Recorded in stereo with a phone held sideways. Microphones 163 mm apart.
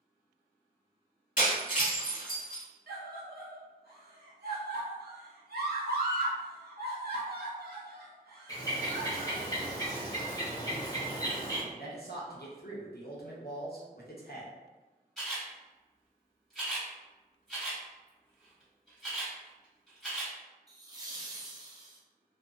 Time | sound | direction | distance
1.4 | breaking glass | 60° left (ahead or behind) | 1.5 m
2.9 | a scream | 75° right (ahead or behind) | 0.9 m
8.5 | a bird | 25° left (ahead or behind) | 0.9 m
11.7 | a man speaking | 75° left (ahead or behind) | 0.7 m
15.2 | a camera shutter | 5° left (ahead or behind) | 1.5 m
20.7 | laughter | 25° right (ahead or behind) | 0.6 m